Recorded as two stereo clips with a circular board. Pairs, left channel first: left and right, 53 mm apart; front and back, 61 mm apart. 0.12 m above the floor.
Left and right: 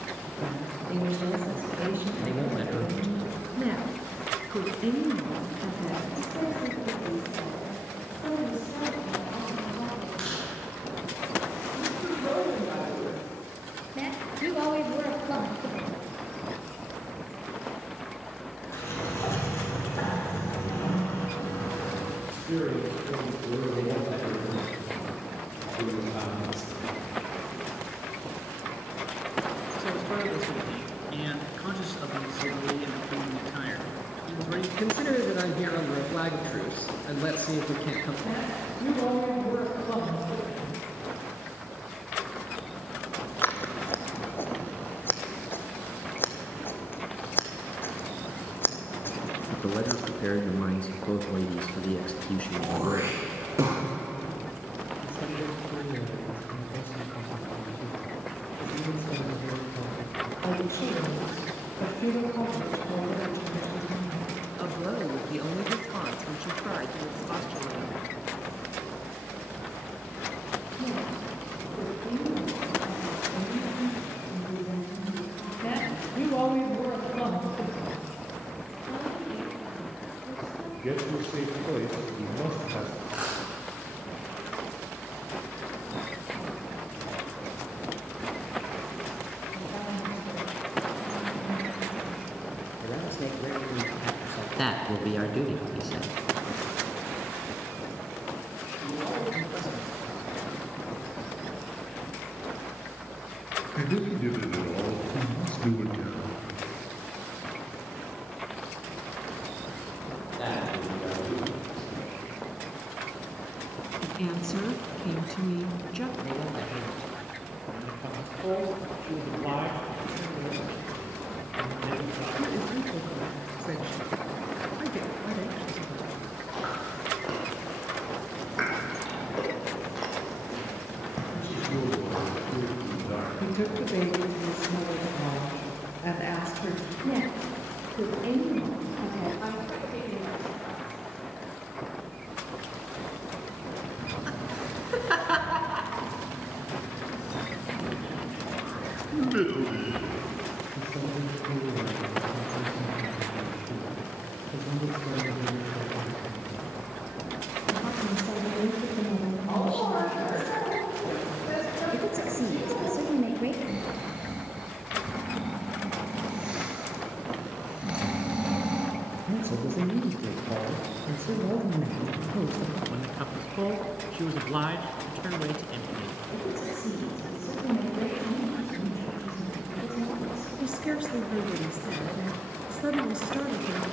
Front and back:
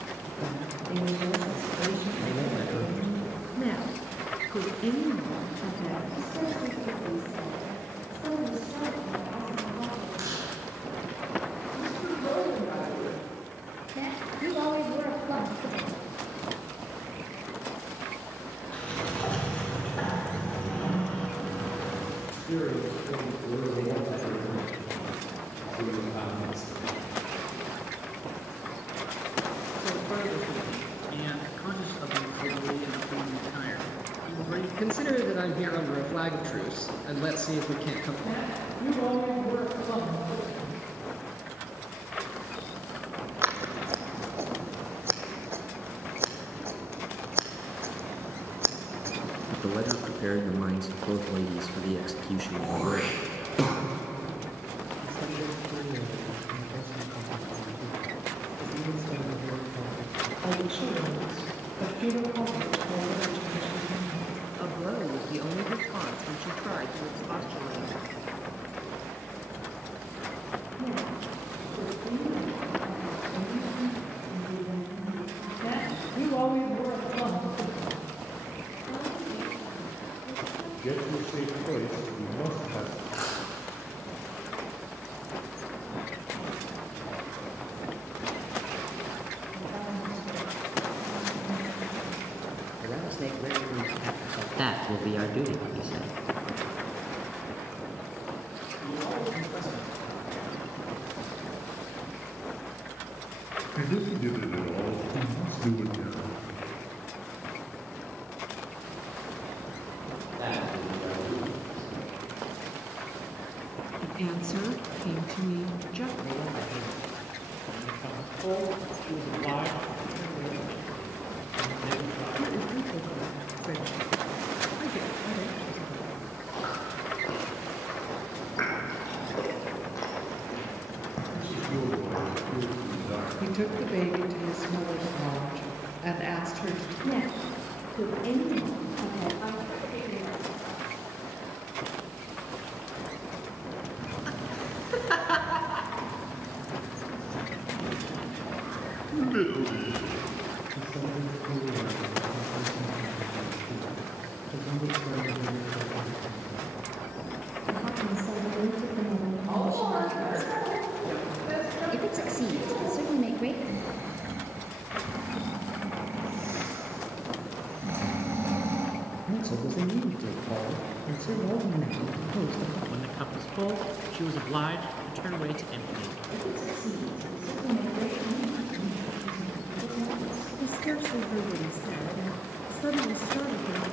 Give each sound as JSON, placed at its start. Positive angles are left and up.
{"t": 0.4, "sound": "a woman speaking", "azimuth_deg": -135, "distance_m": 3.5}
{"t": 2.2, "sound": "a man speaking", "azimuth_deg": 25, "distance_m": 1.8}
{"t": 3.6, "sound": "a woman speaking", "azimuth_deg": -50, "distance_m": 1.7}
{"t": 6.1, "sound": "a woman speaking", "azimuth_deg": 110, "distance_m": 5.0}
{"t": 10.2, "sound": "chewing", "azimuth_deg": 165, "distance_m": 6.0}
{"t": 11.8, "sound": "a woman speaking", "azimuth_deg": -5, "distance_m": 6.0}
{"t": 13.9, "sound": "a woman speaking", "azimuth_deg": -165, "distance_m": 2.0}
{"t": 18.7, "sound": "a sliding door", "azimuth_deg": 65, "distance_m": 4.5}
{"t": 22.3, "sound": "a man speaking", "azimuth_deg": -40, "distance_m": 3.0}
{"t": 23.7, "sound": "a man speaking", "azimuth_deg": 0, "distance_m": 7.0}
{"t": 29.8, "sound": "a man speaking", "azimuth_deg": -5, "distance_m": 1.4}
{"t": 34.8, "sound": "a man speaking", "azimuth_deg": 55, "distance_m": 1.5}
{"t": 38.2, "sound": "a woman speaking", "azimuth_deg": 40, "distance_m": 6.5}
{"t": 43.4, "sound": "scissors", "azimuth_deg": 135, "distance_m": 0.8}
{"t": 49.5, "sound": "a man speaking", "azimuth_deg": 95, "distance_m": 1.1}
{"t": 52.6, "sound": "throat clearing", "azimuth_deg": -85, "distance_m": 5.0}
{"t": 55.0, "sound": "a man speaking", "azimuth_deg": 135, "distance_m": 2.5}
{"t": 60.4, "sound": "a woman speaking", "azimuth_deg": 105, "distance_m": 3.5}
{"t": 64.6, "sound": "a woman speaking", "azimuth_deg": -140, "distance_m": 1.2}
{"t": 70.8, "sound": "a woman speaking", "azimuth_deg": 175, "distance_m": 4.5}
{"t": 75.6, "sound": "a woman speaking", "azimuth_deg": 35, "distance_m": 3.0}
{"t": 78.9, "sound": "a woman speaking", "azimuth_deg": 0, "distance_m": 5.0}
{"t": 80.8, "sound": "a man speaking", "azimuth_deg": -25, "distance_m": 1.6}
{"t": 83.0, "sound": "a dropped coin", "azimuth_deg": -25, "distance_m": 3.5}
{"t": 89.5, "sound": "a woman speaking", "azimuth_deg": 135, "distance_m": 6.0}
{"t": 92.8, "sound": "a man speaking", "azimuth_deg": 120, "distance_m": 2.0}
{"t": 94.6, "sound": "a man speaking", "azimuth_deg": 180, "distance_m": 1.2}
{"t": 98.8, "sound": "a man speaking", "azimuth_deg": -5, "distance_m": 6.5}
{"t": 103.8, "sound": "a man speaking", "azimuth_deg": 35, "distance_m": 2.0}
{"t": 110.4, "sound": "a man speaking", "azimuth_deg": 170, "distance_m": 5.5}
{"t": 114.0, "sound": "a woman speaking", "azimuth_deg": 35, "distance_m": 1.1}
{"t": 116.2, "sound": "a man speaking", "azimuth_deg": 25, "distance_m": 1.8}
{"t": 117.7, "sound": "a man speaking", "azimuth_deg": -55, "distance_m": 3.0}
{"t": 122.4, "sound": "a woman speaking", "azimuth_deg": -35, "distance_m": 1.4}
{"t": 126.5, "sound": "chewing", "azimuth_deg": 0, "distance_m": 4.5}
{"t": 131.3, "sound": "a man speaking", "azimuth_deg": 130, "distance_m": 8.0}
{"t": 133.4, "sound": "a woman speaking", "azimuth_deg": 95, "distance_m": 3.0}
{"t": 137.0, "sound": "a woman speaking", "azimuth_deg": -55, "distance_m": 3.0}
{"t": 139.4, "sound": "a woman speaking", "azimuth_deg": 25, "distance_m": 7.0}
{"t": 144.0, "sound": "laughter", "azimuth_deg": -45, "distance_m": 1.5}
{"t": 150.8, "sound": "a man speaking", "azimuth_deg": -110, "distance_m": 3.0}
{"t": 157.7, "sound": "a woman speaking", "azimuth_deg": 155, "distance_m": 3.5}
{"t": 159.5, "sound": "a woman speaking", "azimuth_deg": 115, "distance_m": 7.0}
{"t": 161.9, "sound": "a woman speaking", "azimuth_deg": -105, "distance_m": 2.0}
{"t": 163.7, "sound": "snoring", "azimuth_deg": -150, "distance_m": 1.6}
{"t": 169.3, "sound": "a man speaking", "azimuth_deg": -60, "distance_m": 2.0}
{"t": 172.9, "sound": "a man speaking", "azimuth_deg": -70, "distance_m": 1.1}
{"t": 176.3, "sound": "a woman speaking", "azimuth_deg": 115, "distance_m": 7.5}
{"t": 180.6, "sound": "a woman speaking", "azimuth_deg": -30, "distance_m": 1.3}